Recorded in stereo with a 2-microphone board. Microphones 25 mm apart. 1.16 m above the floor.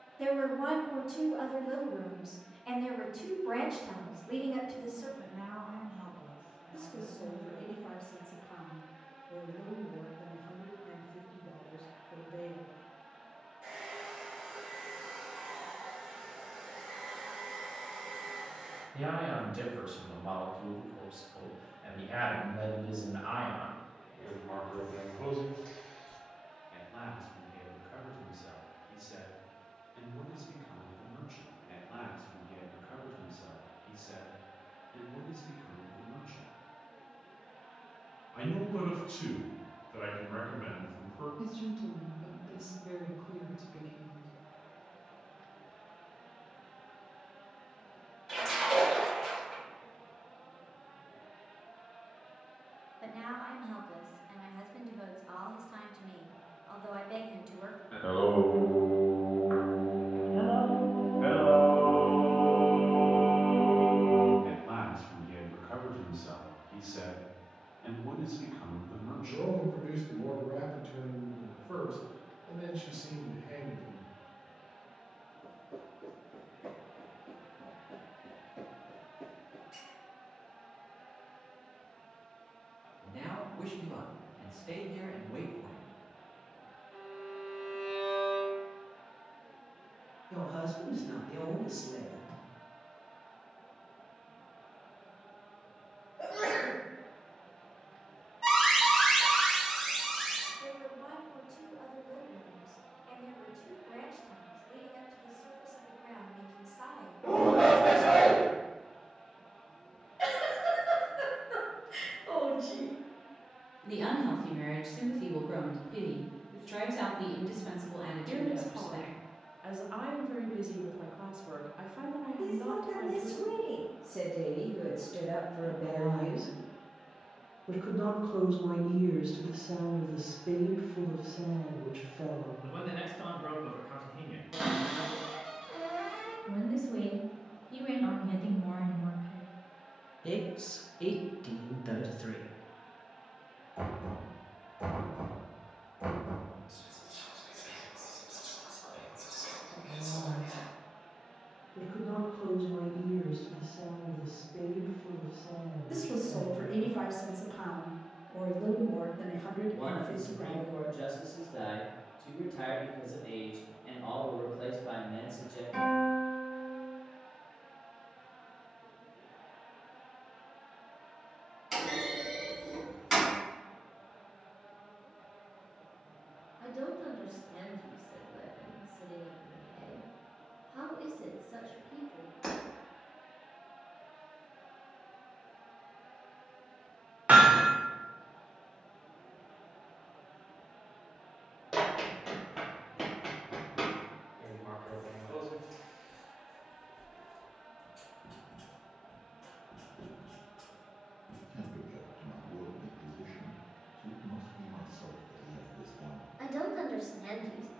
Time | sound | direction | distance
0.2 | a woman speaking | 15° right (ahead or behind) | 1.5 m
5.2 | a woman speaking | 70° right (ahead or behind) | 0.7 m
6.7 | a woman speaking | 40° left (ahead or behind) | 0.5 m
13.6 | a hair dryer | 45° right (ahead or behind) | 1.6 m
18.9 | a man speaking | 40° right (ahead or behind) | 0.9 m
24.2 | writing | 35° left (ahead or behind) | 0.7 m
26.7 | a man speaking | 5° left (ahead or behind) | 1.0 m
31.7 | a man speaking | 40° left (ahead or behind) | 1.2 m
38.3 | a man speaking | 55° left (ahead or behind) | 1.3 m
41.4 | a woman speaking | 15° right (ahead or behind) | 1.9 m
48.3 | a splash | centre (ahead or behind) | 2.0 m
53.0 | a woman speaking | 25° right (ahead or behind) | 0.5 m
57.9 | singing | 35° left (ahead or behind) | 0.5 m
64.4 | a man speaking | 20° right (ahead or behind) | 1.5 m
69.2 | a man speaking | 35° right (ahead or behind) | 1.4 m
75.4 | footsteps | 25° left (ahead or behind) | 1.6 m
79.7 | a squeak | 20° right (ahead or behind) | 1.2 m
83.0 | a man speaking | centre (ahead or behind) | 1.0 m
86.9 | a violin | 20° right (ahead or behind) | 1.0 m
90.3 | a woman speaking | 5° left (ahead or behind) | 1.3 m
92.3 | tape being pulled | 50° right (ahead or behind) | 0.8 m
96.2 | a sneeze | 40° left (ahead or behind) | 1.0 m
98.4 | an alarm | centre (ahead or behind) | 1.2 m
100.6 | a woman speaking | centre (ahead or behind) | 1.5 m
107.2 | a shout | 5° right (ahead or behind) | 0.5 m
110.2 | a giggle | centre (ahead or behind) | 1.8 m
113.8 | a woman speaking | centre (ahead or behind) | 1.1 m
118.3 | a woman speaking | 35° right (ahead or behind) | 0.5 m
122.4 | a woman speaking | 10° left (ahead or behind) | 0.5 m
125.6 | a woman speaking | 40° right (ahead or behind) | 0.8 m
132.6 | a man speaking | 5° left (ahead or behind) | 0.6 m
134.5 | a cupboard door | 10° right (ahead or behind) | 0.8 m
136.4 | a woman speaking | 10° left (ahead or behind) | 1.0 m
140.2 | a woman speaking | 35° left (ahead or behind) | 0.5 m
143.8 | knocking | 65° right (ahead or behind) | 0.9 m
146.7 | whispering | 15° right (ahead or behind) | 1.9 m
149.7 | a woman speaking | 50° left (ahead or behind) | 0.8 m
155.9 | a woman speaking | 5° left (ahead or behind) | 0.7 m
159.7 | a man speaking | 20° left (ahead or behind) | 1.1 m
165.7 | a guitar | 5° left (ahead or behind) | 1.9 m
171.7 | a clunk | 5° right (ahead or behind) | 1.8 m
176.6 | a woman speaking | 40° right (ahead or behind) | 1.9 m
182.4 | breaking glass | 20° left (ahead or behind) | 1.0 m
187.3 | hammering | 70° right (ahead or behind) | 0.7 m
191.7 | running footsteps | centre (ahead or behind) | 1.5 m
194.4 | writing | 5° left (ahead or behind) | 1.0 m
201.3 | a man speaking | 35° right (ahead or behind) | 1.0 m
206.4 | a woman speaking | 20° right (ahead or behind) | 1.6 m